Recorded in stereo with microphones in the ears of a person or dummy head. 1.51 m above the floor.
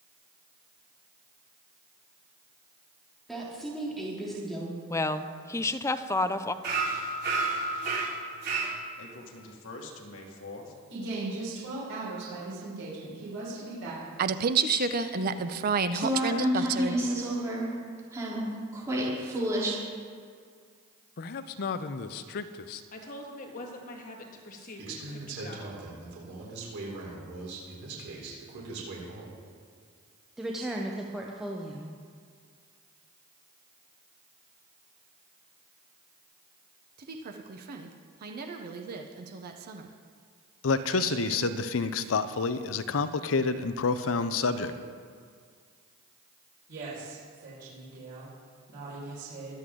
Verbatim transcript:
Well, he should have thought of all. April twenty-first to May fourth. He gained just twelve hours by this engagement. He was to be back. Add a pinch of sugar and let them fry in hot so rendered butter. This is over. I'm quite foolish. Perhaps not in the strictest. I told him it wasn't my habit to proceed. Experience had taught them that the longest way round was, in this case, the quickest way home. The return of the portfolio. To be perfectly frank, I never really lived until that summer. Electricity, said the Phoenix thoughtfully, is a complicated and profound subject. Yes, said Jimmy Dale, nodding his head.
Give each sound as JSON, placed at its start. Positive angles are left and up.
{"t": 3.3, "sound": "a woman speaking", "side_deg": 0, "distance_m": 3.0}
{"t": 4.9, "sound": "a woman speaking", "side_deg": 15, "distance_m": 0.6}
{"t": 6.6, "sound": "hammering", "side_deg": -60, "distance_m": 4.5}
{"t": 9.0, "sound": "a man speaking", "side_deg": 75, "distance_m": 2.0}
{"t": 10.9, "sound": "a woman speaking", "side_deg": -70, "distance_m": 5.0}
{"t": 14.2, "sound": "a woman speaking", "side_deg": -50, "distance_m": 0.6}
{"t": 15.9, "sound": "a woman speaking", "side_deg": -15, "distance_m": 3.5}
{"t": 21.2, "sound": "a man speaking", "side_deg": 50, "distance_m": 0.6}
{"t": 22.9, "sound": "a woman speaking", "side_deg": 45, "distance_m": 2.0}
{"t": 24.8, "sound": "a man speaking", "side_deg": -60, "distance_m": 3.5}
{"t": 30.4, "sound": "a woman speaking", "side_deg": 0, "distance_m": 0.9}
{"t": 37.0, "sound": "a woman speaking", "side_deg": -50, "distance_m": 0.9}
{"t": 40.6, "sound": "a man speaking", "side_deg": 75, "distance_m": 0.7}
{"t": 46.7, "sound": "a woman speaking", "side_deg": -60, "distance_m": 5.0}